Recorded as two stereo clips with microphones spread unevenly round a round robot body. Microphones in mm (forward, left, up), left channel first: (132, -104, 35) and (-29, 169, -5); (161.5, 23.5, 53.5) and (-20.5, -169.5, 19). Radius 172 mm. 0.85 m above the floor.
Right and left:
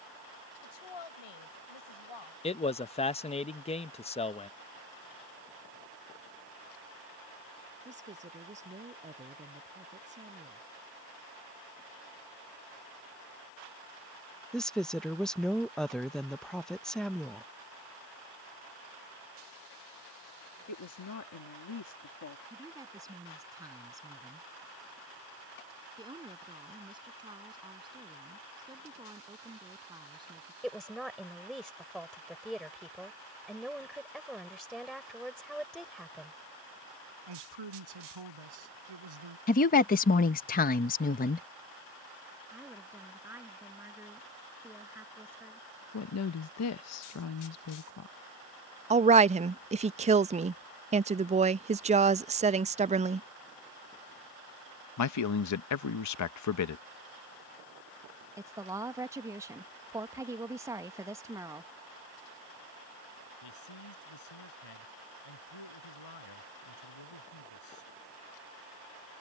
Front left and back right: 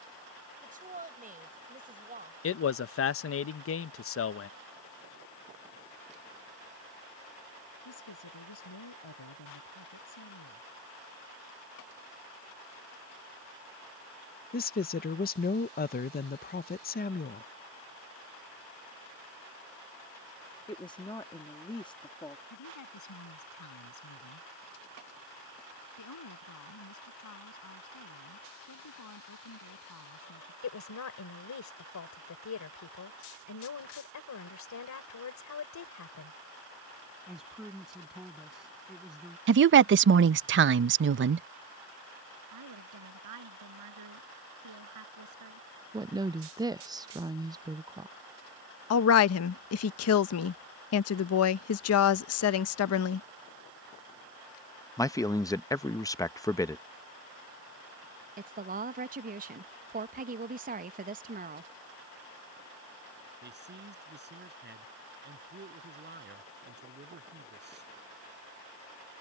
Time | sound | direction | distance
0.6 | a woman speaking | 75° right | ?
2.4 | a man speaking | 15° left | ?
7.8 | a woman speaking | 50° left | ?
14.5 | a woman speaking | 40° left | ?
20.7 | a woman speaking | 30° right | ?
22.5 | a woman speaking | 40° left | ?
26.0 | a woman speaking | 45° left | ?
30.6 | a woman speaking | 30° left | ?
37.3 | a man speaking | 140° left | ?
39.5 | a woman speaking | 125° right | ?
42.5 | a woman speaking | 155° right | ?
45.9 | a woman speaking | 75° right | ?
48.9 | a woman speaking | 65° left | ?
55.0 | a man speaking | 35° right | ?
58.4 | a woman speaking | 170° right | ?
63.4 | a man speaking | 85° right | ?